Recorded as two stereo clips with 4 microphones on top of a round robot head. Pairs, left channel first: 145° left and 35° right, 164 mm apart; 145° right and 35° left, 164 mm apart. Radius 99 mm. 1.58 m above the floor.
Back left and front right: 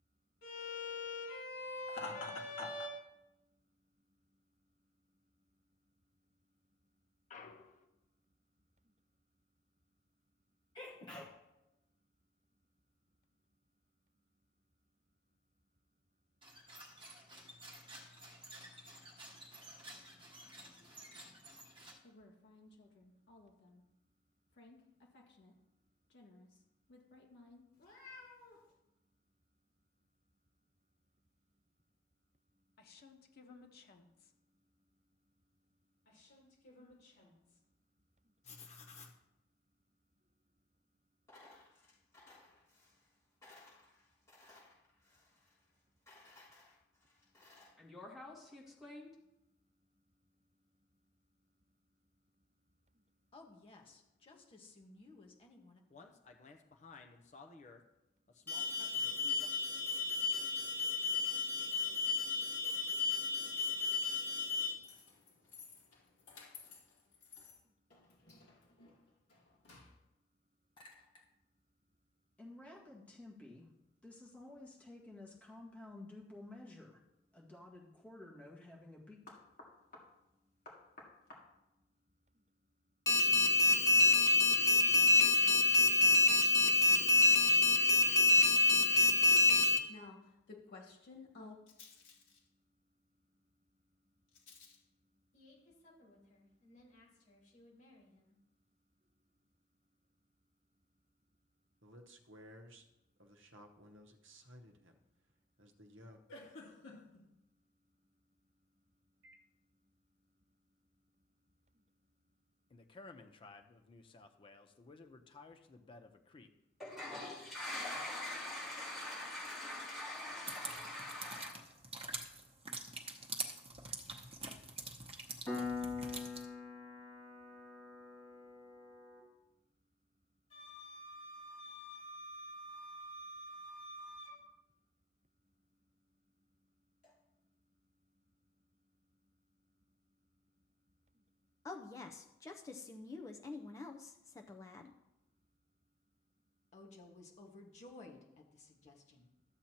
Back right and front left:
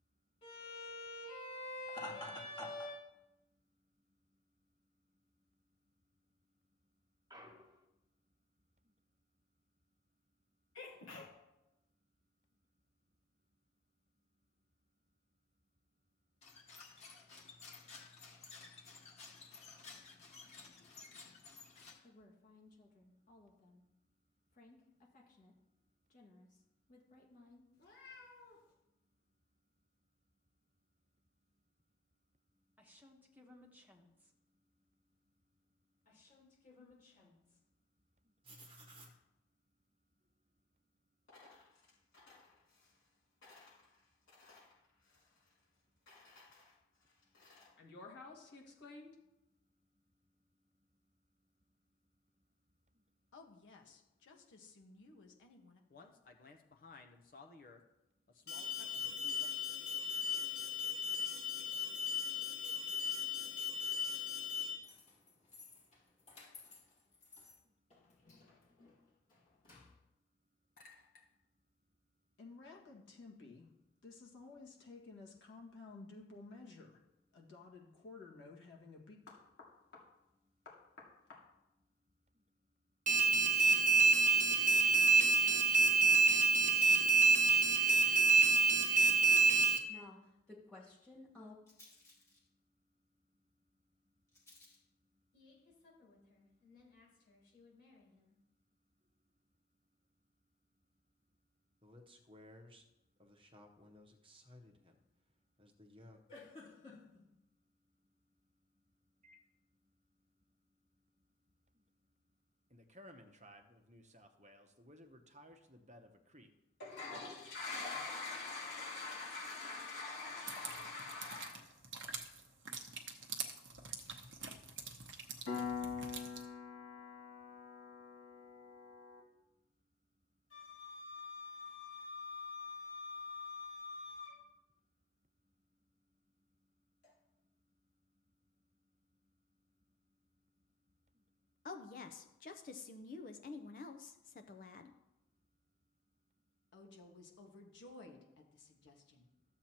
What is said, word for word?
They were fine children, all of them. Frank, affectionate, generous, with bright mind. I shan't give him a chance. I shan't give him a chance. And your house? He exclaimed. Oh yes, just as soon you as anyone. Once I glanced behind and saw the earth, a small crescent of blue light. In rapid tempi, this is always taken as compound duple measure, a dotted quarter note having a beat. Now, the question of... He ate his supper with her, and then asked her if she would marry him. The lit squares of the shop windows excited him as the young... In the Karaman tribe of New South Wales, the wizard retires to the bed of a creek. Oh yes, just as soon you as anyone else, said the lad. Ojo was overjoyed at the suggestion.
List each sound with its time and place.
0.4 s a violin: 155° left, 4 m
1.9 s laughter: 150° left, 1.9 m
7.3 s a clunk: 100° left, 0.8 m
10.8 s a sneeze: 150° right, 1.2 m
16.4 s a squeak: 95° right, 1.4 m
22.0 s a woman speaking: 165° left, 1.9 m
27.7 s a cat meowing: 175° right, 2.5 m
32.8 s a woman speaking: 115° left, 1.2 m
36.0 s a woman speaking: 175° left, 5.5 m
38.4 s writing: 95° left, 1.1 m
41.3 s a dropped coin: 140° right, 6 m
47.8 s a woman speaking: 120° right, 1.8 m
53.3 s a woman speaking: 155° right, 1.4 m
55.9 s a man speaking: 175° right, 0.7 m
58.5 s an alarm: 135° right, 5 m
64.8 s keys jangling: 160° left, 3.5 m
67.9 s footsteps: 165° left, 2 m; by 69.9 s 175° left, 5 m
70.8 s a clink: 160° right, 1.1 m
72.4 s a woman speaking: 130° right, 1.8 m
79.3 s knocking: 175° right, 2 m
83.1 s an alarm: 75° left, 0.9 m
89.9 s a woman speaking: 130° left, 2 m
91.7 s a rattle: 140° left, 2 m
95.3 s a woman speaking: 170° right, 4.5 m
101.8 s a man speaking: 25° right, 0.8 m
106.3 s a giggle: 155° left, 3 m
109.2 s a microwave: 15° right, 0.6 m
112.7 s a man speaking: 85° left, 0.8 m
116.8 s a toilet flushing: 125° right, 3.5 m
120.5 s dripping: 25° left, 0.8 m
125.5 s a piano: 135° right, 2 m
130.5 s a flute: 160° right, 4 m
137.0 s dripping: 165° right, 4 m
141.7 s a woman speaking: 150° right, 0.5 m
146.7 s a woman speaking: 165° right, 1.5 m